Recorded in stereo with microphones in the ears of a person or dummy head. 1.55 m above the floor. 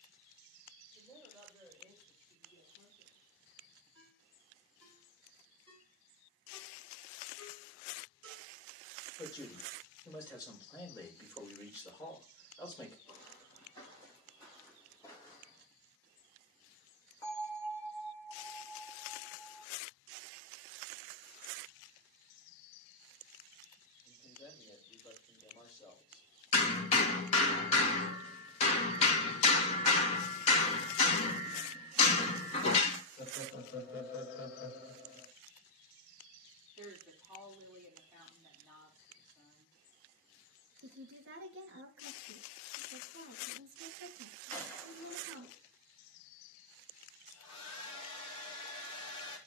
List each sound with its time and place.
0.9 s a woman speaking: 25° left (ahead or behind), 5.5 m; by 3.2 s 10° left (ahead or behind), 5 m
4.0 s a ringtone: 15° left (ahead or behind), 6.5 m
9.2 s a man speaking: 25° left (ahead or behind), 5.5 m
13.1 s footsteps: 20° left (ahead or behind), 3 m; by 15.7 s 30° left (ahead or behind), 5 m
17.2 s a bell: 25° left (ahead or behind), 4.5 m
24.0 s a man speaking: 25° left (ahead or behind), 5 m
26.5 s hammering: 40° left (ahead or behind), 1.9 m
33.2 s laughter: 60° left (ahead or behind), 2 m
36.8 s a woman speaking: 5° right (ahead or behind), 3.5 m
40.8 s a woman speaking: 65° right (ahead or behind), 2.0 m
44.5 s a gunshot: 10° left (ahead or behind), 4 m
47.3 s a hair dryer: 35° left (ahead or behind), 3 m